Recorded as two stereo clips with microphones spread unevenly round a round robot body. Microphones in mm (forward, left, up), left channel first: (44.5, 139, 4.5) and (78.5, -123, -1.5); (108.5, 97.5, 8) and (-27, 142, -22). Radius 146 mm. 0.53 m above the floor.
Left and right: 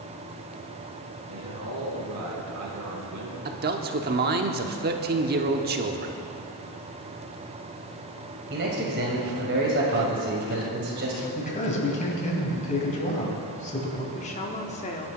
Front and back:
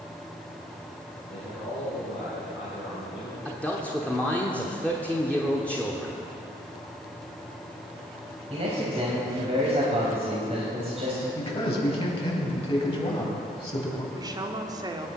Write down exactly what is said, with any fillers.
Adults with the minds of thirteen-year-old children. He next examined the various hypotheses that had been suggested. Because we can't get him to take a job, said the court. Shall not sail.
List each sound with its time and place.
1.3 s a man speaking: 65° right, 4.5 m
3.5 s a man speaking: 110° right, 0.9 m
8.5 s a man speaking: 135° right, 2.5 m
11.3 s a man speaking: 35° left, 3 m
14.1 s a woman speaking: 150° left, 1.1 m